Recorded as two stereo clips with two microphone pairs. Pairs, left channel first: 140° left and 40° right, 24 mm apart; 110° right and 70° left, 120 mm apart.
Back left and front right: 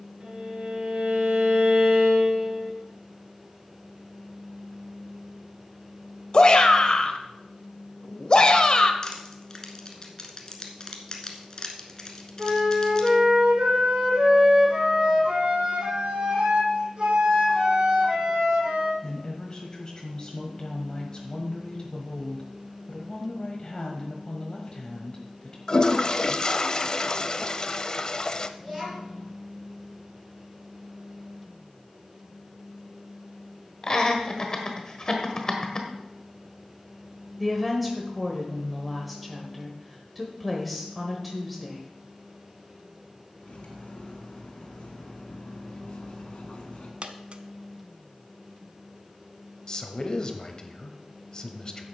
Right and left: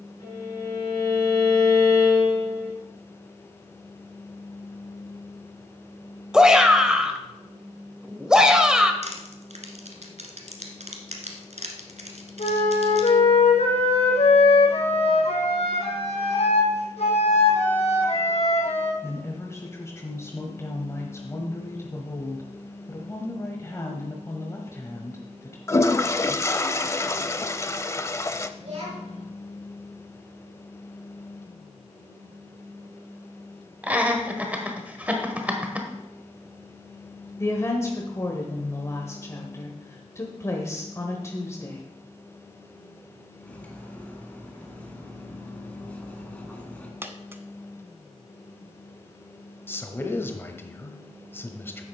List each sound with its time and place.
0.2 s a violin: 50° right, 4 m
6.3 s a shout: 150° left, 1.1 m
9.0 s crushing: 85° left, 1.5 m
12.4 s a flute: 80° right, 2.5 m
19.0 s a woman speaking: 170° right, 1.3 m
25.7 s a toilet flushing: 170° right, 0.5 m
28.6 s a child speaking: 35° left, 5.5 m
33.8 s laughter: 130° left, 1.4 m
37.4 s a woman speaking: 120° right, 1.2 m
43.4 s cutlery clinking: 170° left, 2 m
47.0 s a dropped coin: 5° right, 0.7 m
49.7 s a man speaking: 175° right, 1.3 m